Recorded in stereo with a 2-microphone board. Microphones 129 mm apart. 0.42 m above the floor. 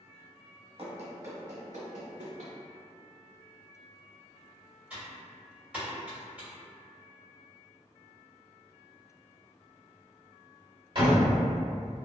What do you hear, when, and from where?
0.8 s running footsteps: 50° right (ahead or behind), 0.7 m; by 2.5 s 75° right (ahead or behind), 1.6 m
4.9 s typing on a keyboard: 10° right (ahead or behind), 1.3 m
10.9 s a door slam: 40° right (ahead or behind), 1.1 m